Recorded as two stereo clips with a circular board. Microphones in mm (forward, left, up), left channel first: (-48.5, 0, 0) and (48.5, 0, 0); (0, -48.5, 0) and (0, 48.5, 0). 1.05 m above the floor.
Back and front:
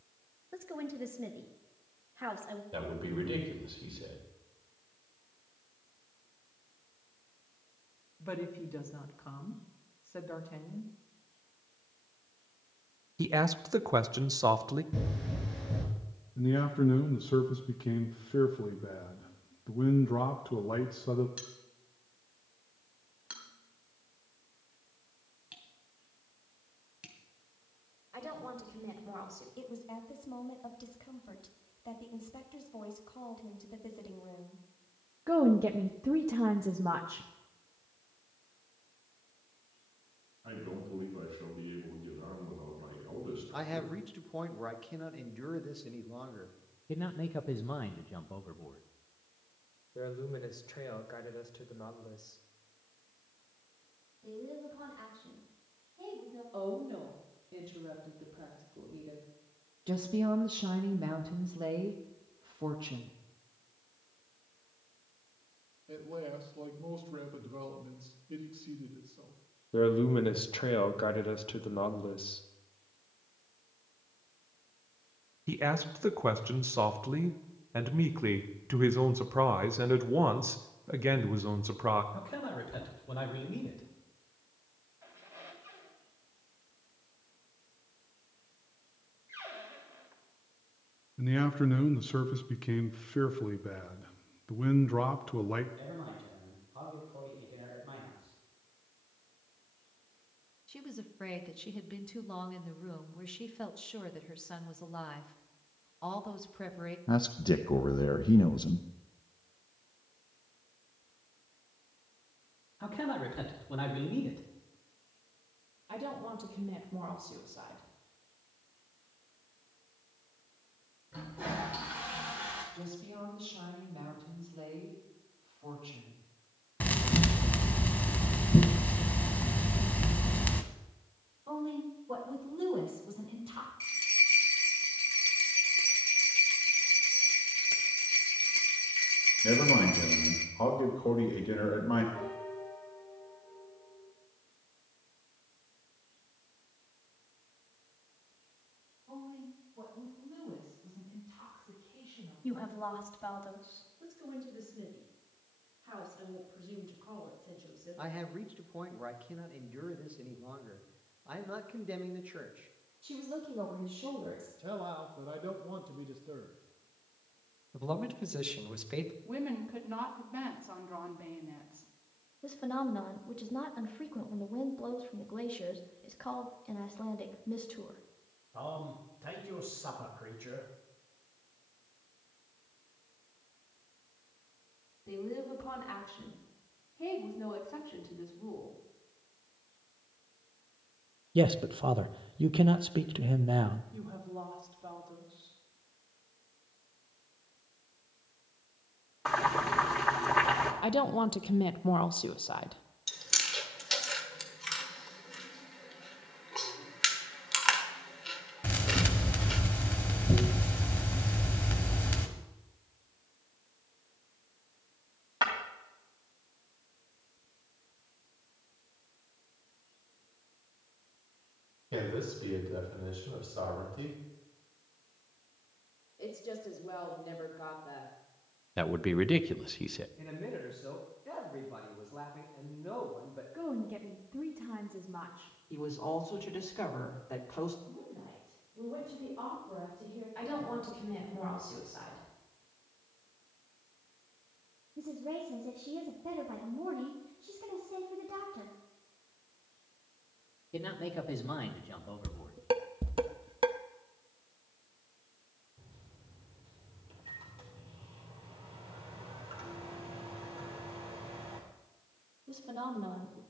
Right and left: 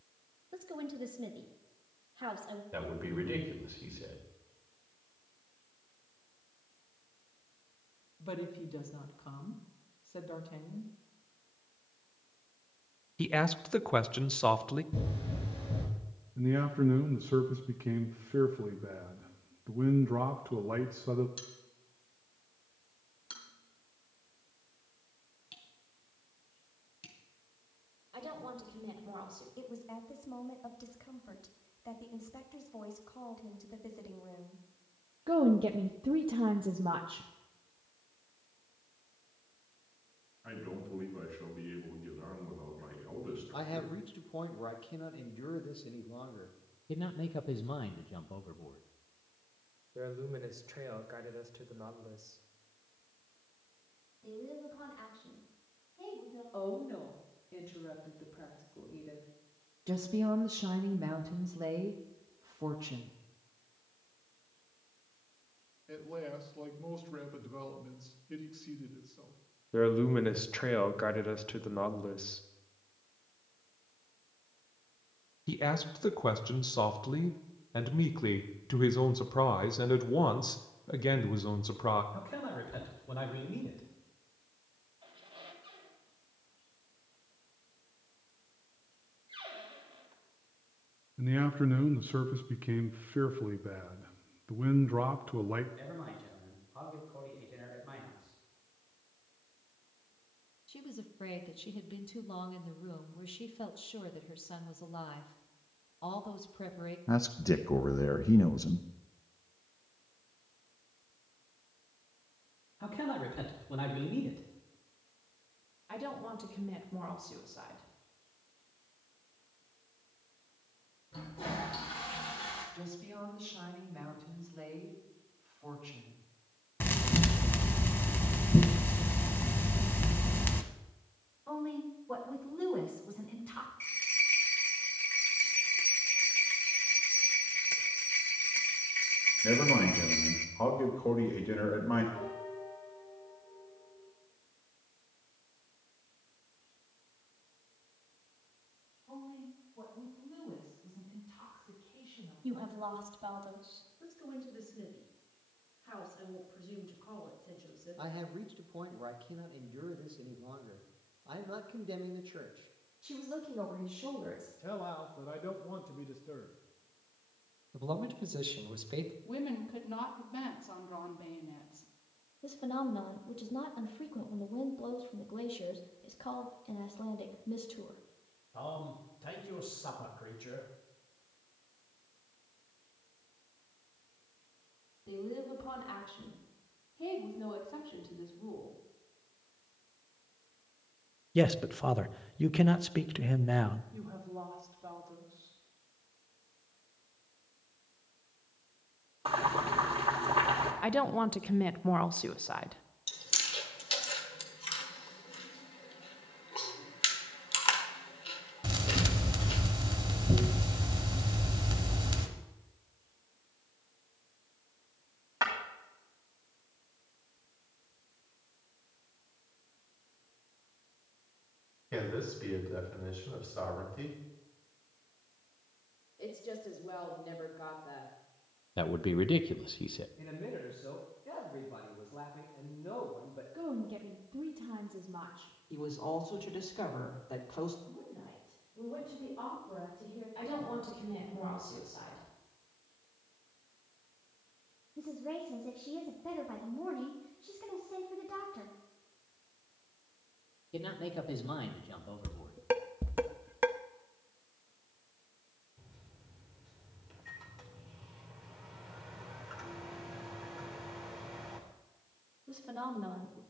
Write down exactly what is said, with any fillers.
Let's go into the smithy. House, I... That would be ridiculous, he said. But if he does not come, said D'Artagnan. He asked the question softly. In the afternoon, the surface became fearfully bad. The wind dropped to a light southerly. I don't want to commit moral suit. It was at this moment of discomfort that the inspector's voice called him to the visiting room. Go and get me three times as much. I don't believe I shall be able to get on without my eldest. I have reached a point where I cannot endure this any longer. Did not make up his mind to jump overboard. Their luminous trail guided us to the Nautilus. They live upon action. Hey, we go. Oh no, interrupted the practical Edith. Just beyond the shining mountains lay fortune. At last, like most rapid developments, it exceeded itself. Their luminous trail guided us to the Nautilus. He asked the question softly and meekly, to his own surprise, and at once, again to his own surprise. How can I repent when I really mean it? In the afternoon, the surface became fearfully bad. The wind dropped to a light... Never mind, gentlemen. I'll give Chloe a dinner at my house. She was afraid that she had been too long in the room where she felt sure that her son was alive. All those preparations... Ask Dick over there. He knows him. How can I repent when I really mean it? I don't want to commit moral suicide. Just beyond the shining mountains lay fortune. Only what with Lewis was an intox... Never mind, gentlemen. I'll give Cody a dinner at my... Only what with Lewis was an intoxication of... You have lost, Baldos. Let's go into the smithy. House, I won't presume to call it, said Joseph. I have reached a point where I cannot endure this any longer. I am not condemning the church. She was looking over his shoulders. Tell Alf that I don't want to be disturbed. The beloved physician was paid. Women could not advance on drawn bayonets. This phenomenon, which is not unfrequent when the wind blows from the glaciers, is called in Icelandic mistur. Tom, take your supper, creature. They live upon action. Haig was no exception to this rule. Yes, but father, you cannot speak to him now. You have lost, Baldos. I don't want to commit moral suicide. Can this be a definition of sovereignty? It's just as well he never got that. That would be ridiculous, he said. In a minute or so, everybody was laughing, and no one but... Go and get me three times as much. He was also to discover that close... One night, we went to the opera to hear... I don't want to commit moral suicide. Missus Ray says if she isn't better by the morning, she's going to send for the doctor. Did not make up his mind to jump overboard. This phenomenon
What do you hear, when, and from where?
0.5 s a woman speaking: 60° left, 1.7 m
2.7 s a man speaking: 20° left, 3.5 m
8.2 s a woman speaking: 115° right, 1.7 m
13.2 s a man speaking: 15° right, 0.5 m
14.9 s a pop: 95° right, 4 m
16.4 s a man speaking: 140° left, 0.7 m
21.4 s a bell: 75° right, 2.5 m
28.1 s a woman speaking: 55° left, 3 m
29.6 s a woman speaking: 140° right, 1.9 m
35.3 s a woman speaking: 60° left, 0.8 m
40.4 s a man speaking: 10° right, 6.5 m
43.5 s a man speaking: 90° right, 1.3 m
46.9 s a man speaking: 115° right, 0.5 m
50.0 s a man speaking: 140° left, 1.3 m
54.2 s a woman speaking: 45° right, 7.5 m
56.5 s a woman speaking: 25° right, 2 m
59.9 s a woman speaking: 40° left, 0.9 m
65.9 s a man speaking: straight ahead, 2 m
69.7 s a man speaking: 170° right, 0.9 m
75.5 s a man speaking: 55° right, 0.8 m
82.1 s a man speaking: 130° right, 2.5 m
85.0 s a squeak: 60° left, 2.5 m
91.2 s a man speaking: 105° left, 0.6 m
95.8 s a man speaking: 5° left, 3.5 m
100.7 s a woman speaking: 100° right, 1.2 m
107.1 s a man speaking: 145° right, 0.6 m
112.8 s a man speaking: 110° right, 2 m
115.9 s a woman speaking: 5° right, 2.5 m
121.1 s a toilet flushing: 70° right, 4 m
122.7 s a woman speaking: straight ahead, 7 m
126.8 s a thud: 130° right, 1.0 m
131.5 s a woman speaking: 15° right, 4.5 m
133.8 s a bell: 20° right, 1.6 m
139.4 s a man speaking: 150° right, 1.6 m
142.1 s a piano: 100° right, 4 m
149.1 s a woman speaking: 50° right, 6.5 m
152.4 s a woman speaking: 105° left, 2 m
154.0 s a woman speaking: 45° right, 7.5 m
158.0 s a man speaking: 75° left, 1.4 m
163.0 s a woman speaking: 10° left, 2.5 m
164.6 s a man speaking: 30° right, 1.0 m
167.7 s a man speaking: 80° left, 1.2 m
169.2 s a woman speaking: 70° right, 2 m
172.4 s a woman speaking: 105° right, 1.6 m
178.5 s a man speaking: 65° right, 4.5 m
185.1 s a woman speaking: 125° right, 3.5 m
191.3 s a man speaking: 5° right, 0.6 m
193.9 s a woman speaking: 35° left, 3 m
199.2 s boiling: 95° left, 2 m
200.8 s a woman speaking: 165° right, 0.5 m
203.1 s chewing: 95° right, 1.4 m
208.6 s a thud: 110° left, 1.5 m
215.4 s breaking glass: 35° left, 3 m
221.9 s a man speaking: 15° right, 6 m
226.2 s a woman speaking: 130° right, 1.9 m
228.8 s a man speaking: 95° right, 0.6 m
230.2 s a man speaking: 90° right, 2 m
233.5 s a woman speaking: 70° left, 2 m
235.7 s a woman speaking: 120° right, 2.5 m
237.9 s a woman speaking: 55° right, 6 m
240.3 s a woman speaking: 100° right, 6.5 m
245.0 s a woman speaking: 15° right, 2.0 m
250.7 s a man speaking: 120° right, 1.8 m
252.2 s dishes clattering: 20° left, 0.6 m
255.8 s a microwave: straight ahead, 3 m
262.5 s a woman speaking: 10° left, 3 m